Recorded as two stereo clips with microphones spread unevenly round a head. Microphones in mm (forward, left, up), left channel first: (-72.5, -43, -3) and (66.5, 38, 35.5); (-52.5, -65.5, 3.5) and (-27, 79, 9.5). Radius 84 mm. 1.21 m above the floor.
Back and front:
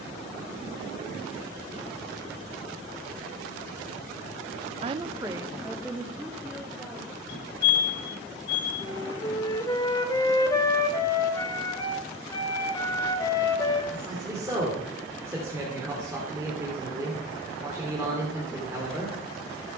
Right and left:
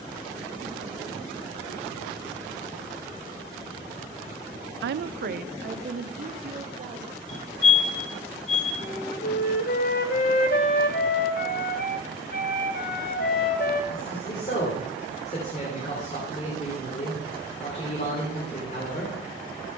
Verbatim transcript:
I'm afraid I've been a few years out. So, said Smith, not softly as he was watching Elon intently, however.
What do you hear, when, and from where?
4.8 s a woman speaking: 85° left, 0.5 m; by 7.2 s 115° left, 3 m
7.3 s a fire alarm: 135° right, 7 m
8.8 s a flute: 70° right, 1.4 m
13.9 s a man speaking: 45° right, 3 m